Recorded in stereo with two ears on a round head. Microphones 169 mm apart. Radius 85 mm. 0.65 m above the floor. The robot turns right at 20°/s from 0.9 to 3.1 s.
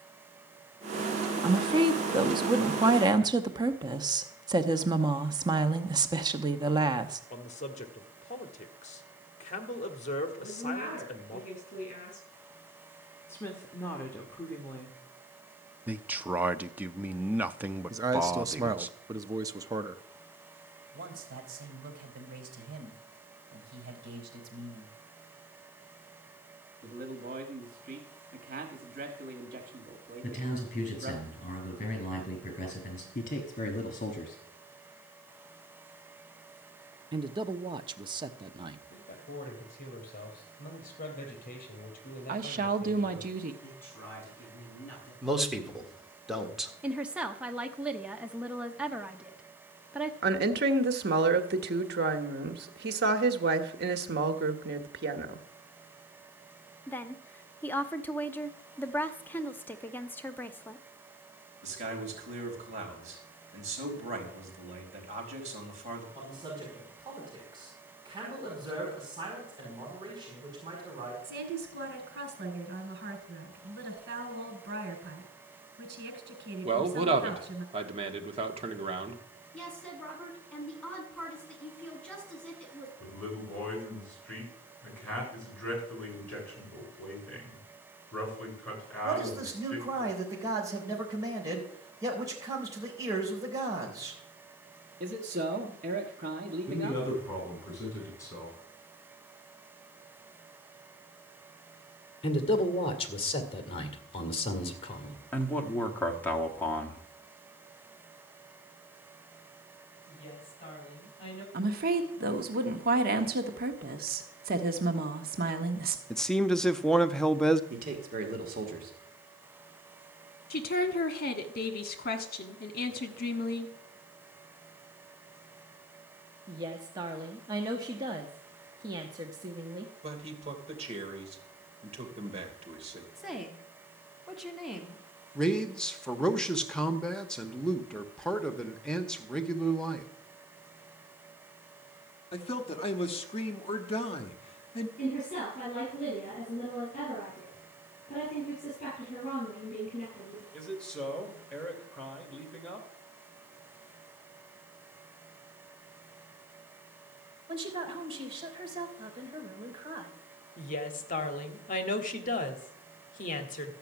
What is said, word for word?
I'm afraid those wouldn't quite answer the purpose, said his mamma, smiling, especially the last. On the subject of politics, Campbell observed a silence and modestly asked. Smith nodded approvingly. They tried to give me nothing but His eyes still smiled, but his voice was harder. Once that same look had been raised to him, and he had gauged its meaning. With little boys in the street, a cat is a dreadfully objectionable place. The towns of Puget Sound are of a very lively progressive and he takes very little soldiers. And a double watch was set that night. Forward and conceal ourselves among the scrub vegetation which grew in that I shall do my duty. Most people don't. In herself, I like Lydia as little as ever I did. But I On entering the smaller of the two drawing rooms, he saw his wife in a small group near the piano. Then he offered to wager the brass candlestick against her bracelet. The sky was clear of clouds, and so bright was the light that objects on the farther... On the subject of politics, Campbell observed a silence and moderation which might arise. Sandy squatted cross-legged on the hearth rug and lit a foul old briar pipe, which he extricated well, from some pouch. Well, what of it? I demanded without turning around. Yes, said Robert, and the odd part is that you feel just as if it was... With little boys in the street, a cat is a dreadfully objectionable plaything, roughly cut out... What is this new cry that the gods have never commanded, yet which comes to the ears of the gods? Is it so? Eric cried, leaping up. Another problem presented itself. And a double watch was set that night on the sons of Common. And what work art thou upon? Yes, darling, I know. I'm afraid those wouldn't quite answer the purpose, said his mamma, smiling. It seemed as if one of Helbez... He takes very little soldiers. She turned her head at Davy's question and answered dreamily, Yes, darling, I know she does, he answered soothingly. But he plucked the cherries and took them back to his seat. Say, what's your name? Raids, ferocious combats, and loot are part of an ant's regular life. I felt that I must scream or die, and... In herself, I like Lydia as little as ever I did, but I think you've suspected her wrongly in being connected with. Is it so? Eric cried, leaping up. When she got home, she shut herself up in her room and cried. Yes, darling, I know she does, he answered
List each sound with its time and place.
1.4 s a woman speaking: 25° right (ahead or behind), 0.8 m; by 7.2 s 20° right (ahead or behind), 0.8 m
7.3 s a man speaking: 40° left (ahead or behind), 1.6 m
10.4 s a woman speaking: 45° left (ahead or behind), 6 m
13.3 s a woman speaking: 15° left (ahead or behind), 1.8 m
15.9 s a man speaking: 10° right (ahead or behind), 0.6 m
17.9 s a man speaking: 20° right (ahead or behind), 0.6 m
20.9 s a man speaking: 55° right (ahead or behind), 3.5 m
26.8 s a man speaking: 45° right (ahead or behind), 1.6 m
30.2 s a man speaking: 45° left (ahead or behind), 5.5 m
33.1 s a man speaking: 45° left (ahead or behind), 1.4 m
37.1 s a man speaking: 25° right (ahead or behind), 0.8 m
38.9 s a man speaking: 50° left (ahead or behind), 4 m
42.3 s a woman speaking: 45° right (ahead or behind), 1.0 m
43.6 s a man speaking: 15° left (ahead or behind), 6.5 m
45.2 s a man speaking: centre (ahead or behind), 1.7 m
46.8 s a woman speaking: 5° right (ahead or behind), 0.8 m
50.2 s a woman speaking: 55° right (ahead or behind), 1.2 m
56.9 s a woman speaking: 10° left (ahead or behind), 0.7 m
61.6 s a man speaking: 40° right (ahead or behind), 4.5 m
66.2 s a man speaking: 20° right (ahead or behind), 5 m
71.2 s a woman speaking: 65° right (ahead or behind), 4 m
76.7 s a man speaking: 30° right (ahead or behind), 1.5 m
79.5 s a woman speaking: 5° left (ahead or behind), 6 m
83.0 s a man speaking: 10° left (ahead or behind), 8.5 m
89.0 s a man speaking: 20° right (ahead or behind), 3.5 m
95.0 s a man speaking: 45° right (ahead or behind), 1.4 m
96.7 s a man speaking: 15° left (ahead or behind), 7 m
102.2 s a man speaking: 30° left (ahead or behind), 2 m
105.3 s a man speaking: 10° left (ahead or behind), 1.6 m
110.1 s a woman speaking: 30° left (ahead or behind), 6 m
111.5 s a woman speaking: 50° right (ahead or behind), 1.3 m
116.1 s a man speaking: 5° left (ahead or behind), 0.5 m
117.7 s a man speaking: 50° right (ahead or behind), 2 m
120.5 s a woman speaking: 55° left (ahead or behind), 1.4 m
126.5 s a woman speaking: 20° right (ahead or behind), 1.1 m
130.0 s a man speaking: 35° right (ahead or behind), 2.5 m
133.2 s a woman speaking: centre (ahead or behind), 1.6 m
135.3 s a man speaking: 5° left (ahead or behind), 0.9 m
142.3 s a man speaking: 30° left (ahead or behind), 1.1 m
145.0 s a woman speaking: 45° left (ahead or behind), 6.5 m
150.5 s a man speaking: 5° left (ahead or behind), 2.5 m
157.5 s a woman speaking: 30° right (ahead or behind), 3 m
160.6 s a woman speaking: 45° left (ahead or behind), 1.5 m